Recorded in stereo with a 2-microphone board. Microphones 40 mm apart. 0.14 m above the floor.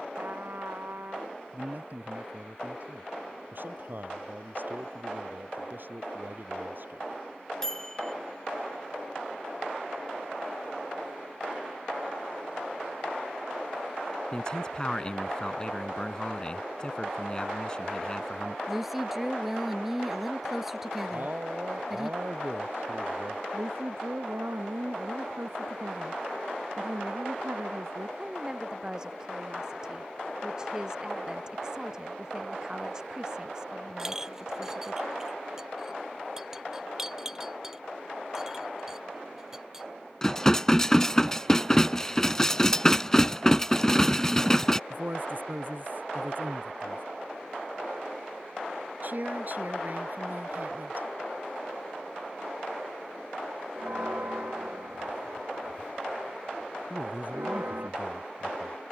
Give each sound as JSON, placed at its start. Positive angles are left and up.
{"t": 0.2, "sound": "a trumpet", "side_deg": -55}
{"t": 1.5, "sound": "a man speaking", "side_deg": -45}
{"t": 3.5, "sound": "a man speaking", "side_deg": -55}
{"t": 7.6, "sound": "a microwave", "side_deg": 10}
{"t": 14.3, "sound": "a man speaking", "side_deg": 25}
{"t": 18.7, "sound": "a woman speaking", "side_deg": -5}
{"t": 21.1, "sound": "a man speaking", "side_deg": -50}
{"t": 23.5, "sound": "a woman speaking", "side_deg": -85}
{"t": 28.2, "sound": "a woman speaking", "side_deg": -20}
{"t": 34.0, "sound": "a clink", "side_deg": -15}
{"t": 40.2, "sound": "dishes clattering", "side_deg": 15}
{"t": 44.9, "sound": "a man speaking", "side_deg": -50}
{"t": 49.0, "sound": "a woman speaking", "side_deg": -50}
{"t": 53.8, "sound": "a bell", "side_deg": -65}
{"t": 56.9, "sound": "a man speaking", "side_deg": -40}